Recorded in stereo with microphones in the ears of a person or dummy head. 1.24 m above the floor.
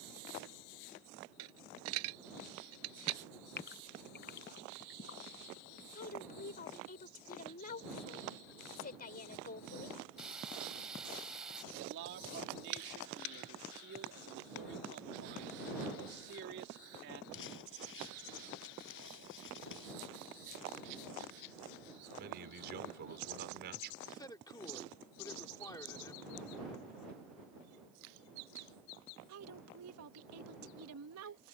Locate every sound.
1.4 s a dropped coin: 75° right (ahead or behind)
3.6 s a gasp: 45° left (ahead or behind)
6.0 s a woman speaking: 45° left (ahead or behind)
10.2 s frying: 5° right (ahead or behind)
11.7 s a man speaking: 55° right (ahead or behind)
17.3 s crumpling: 60° left (ahead or behind)
22.1 s a man speaking: 50° right (ahead or behind)
24.1 s a man speaking: 20° left (ahead or behind)
29.3 s a woman speaking: 85° right